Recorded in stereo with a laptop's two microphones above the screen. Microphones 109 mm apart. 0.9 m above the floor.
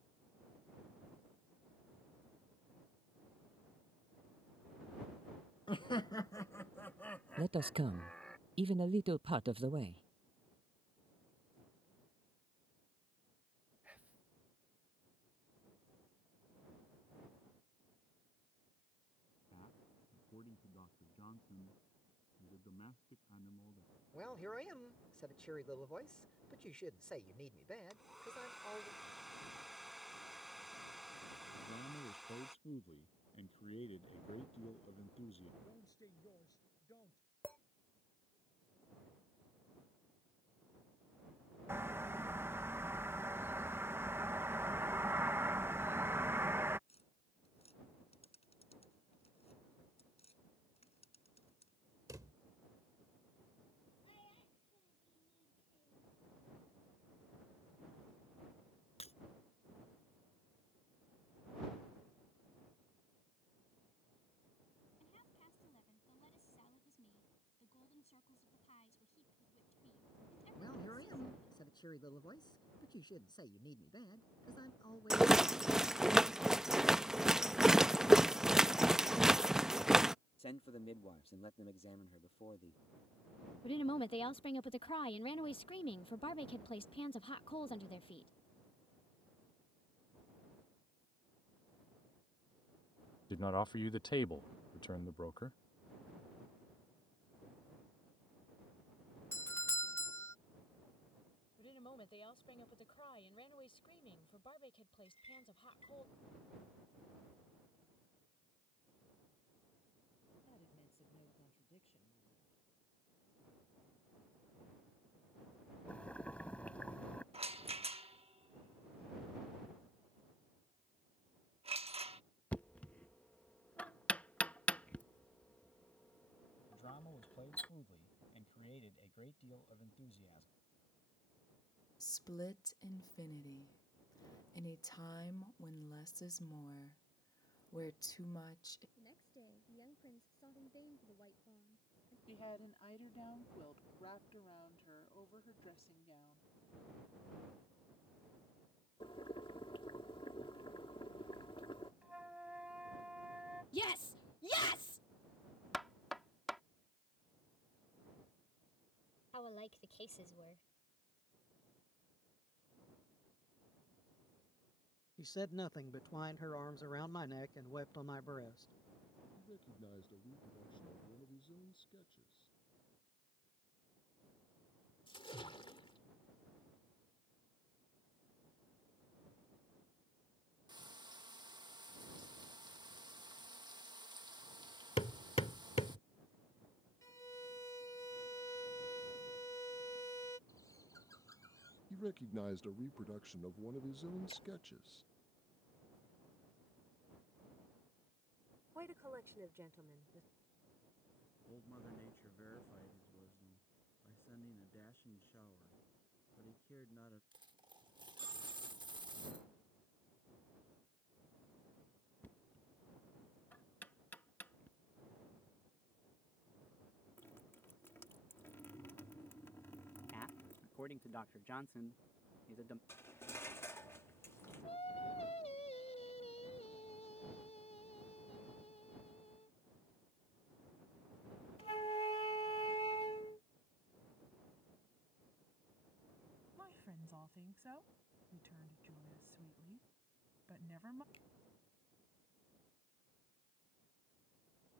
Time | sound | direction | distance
5.7 | laughter | 50° left (ahead or behind) | ?
7.4 | a man speaking | 60° right (ahead or behind) | ?
13.8 | whispering | 15° right (ahead or behind) | ?
19.5 | a man speaking | 65° left (ahead or behind) | ?
24.1 | a man speaking | 10° left (ahead or behind) | ?
27.9 | a hair dryer | centre (ahead or behind) | ?
31.6 | a man speaking | 70° left (ahead or behind) | ?
35.6 | a man speaking | 35° left (ahead or behind) | ?
37.4 | a clink | 15° left (ahead or behind) | ?
41.7 | a bird | 20° right (ahead or behind) | ?
46.9 | tapping | 70° left (ahead or behind) | ?
52.1 | a drawer | 30° right (ahead or behind) | ?
54.0 | a child speaking | 60° left (ahead or behind) | ?
59.0 | breaking glass | 75° left (ahead or behind) | ?
65.0 | a woman speaking | 80° left | ?
70.6 | a man speaking | 40° left (ahead or behind) | ?
75.1 | a rattle | 5° right (ahead or behind) | ?
80.4 | a man speaking | 65° left (ahead or behind) | ?
83.6 | a woman speaking | 55° left (ahead or behind) | ?
93.3 | a man speaking | 45° left (ahead or behind) | ?
99.3 | a doorbell | 20° left (ahead or behind) | ?
101.6 | a woman speaking | 55° left (ahead or behind) | ?
105.0 | a clink | 85° left | ?
110.5 | a woman speaking | 75° left (ahead or behind) | ?
115.9 | boiling | 10° left (ahead or behind) | ?
117.3 | a rattle | 65° right (ahead or behind) | ?
122.5 | knocking | 10° left (ahead or behind) | ?
126.7 | a man speaking | 75° left (ahead or behind) | ?
132.0 | a woman speaking | 35° left (ahead or behind) | ?
139.0 | a woman speaking | 35° left (ahead or behind) | ?
142.3 | a woman speaking | 60° left (ahead or behind) | ?
149.0 | boiling | 50° left (ahead or behind) | ?
152.0 | a flute | 10° right (ahead or behind) | ?
153.7 | a shout | 45° left (ahead or behind) | ?
155.7 | knocking | centre (ahead or behind) | ?
159.3 | a woman speaking | 80° left | ?
165.2 | a man speaking | 35° left (ahead or behind) | ?
169.4 | a man speaking | 50° left (ahead or behind) | ?
175.1 | a splash | 55° left (ahead or behind) | ?
180.7 | frying | 45° right (ahead or behind) | ?
185.0 | hammering | 75° left (ahead or behind) | ?
187.0 | a violin | 30° left (ahead or behind) | ?
190.5 | a bird | 30° left (ahead or behind) | ?
191.9 | a man speaking | centre (ahead or behind) | ?
194.3 | a splash | 55° left (ahead or behind) | ?
198.8 | a woman speaking | 25° right (ahead or behind) | ?
201.5 | a man speaking | 20° left (ahead or behind) | ?
207.3 | a dropped coin | 45° right (ahead or behind) | ?
212.2 | knocking | 20° left (ahead or behind) | ?
217.2 | dripping | 20° left (ahead or behind) | ?
220.1 | a man speaking | 15° left (ahead or behind) | ?
222.9 | cutlery clinking | 25° left (ahead or behind) | ?
224.6 | singing | 85° left | ?
231.6 | a flute | 65° left (ahead or behind) | ?
236.6 | a woman speaking | 20° right (ahead or behind) | ?
241.1 | a finger snap | 60° left (ahead or behind) | ?